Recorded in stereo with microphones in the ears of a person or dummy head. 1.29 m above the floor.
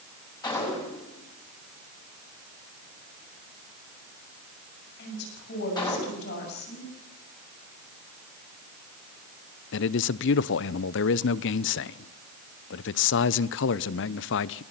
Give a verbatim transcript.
And poor Mister Darcy. That it is a beautiful animal, there is no gainsaying. But if its size and colors are magnified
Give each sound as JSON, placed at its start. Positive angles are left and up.
{"t": 0.4, "sound": "a gunshot", "side_deg": 20, "distance_m": 5.0}
{"t": 5.0, "sound": "a woman speaking", "side_deg": 60, "distance_m": 8.0}
{"t": 9.7, "sound": "a man speaking", "side_deg": 55, "distance_m": 0.6}